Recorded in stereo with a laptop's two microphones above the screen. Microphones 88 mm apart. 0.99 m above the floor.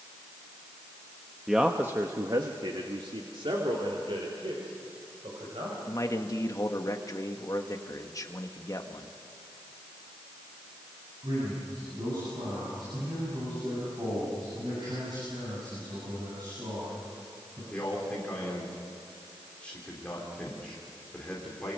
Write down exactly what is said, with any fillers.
The officers who hesitated received several energetic kicks, but could not. He might indeed hold a rectory or a vicarage when he could get one. Greetings. Those smiles near those dead falls and their transparencies over that star. They all think I am... She could not finish, but had to bite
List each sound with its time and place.
1.5 s a man speaking: 5° right (ahead or behind), 1.5 m; by 5.8 s 70° right (ahead or behind), 6 m
5.9 s a man speaking: 40° left (ahead or behind), 1.5 m
11.2 s a man speaking: 50° right (ahead or behind), 9 m
17.7 s a man speaking: 15° left (ahead or behind), 3.5 m